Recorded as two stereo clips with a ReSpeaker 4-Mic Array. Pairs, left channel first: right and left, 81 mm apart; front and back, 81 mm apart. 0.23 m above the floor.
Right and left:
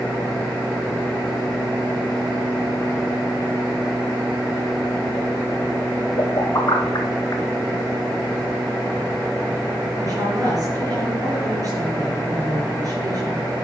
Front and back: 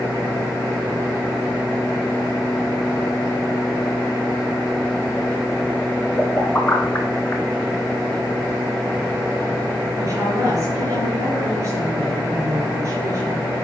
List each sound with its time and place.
6.2 s a pop: 55° right, 1.5 m
10.0 s a woman speaking: 135° left, 4 m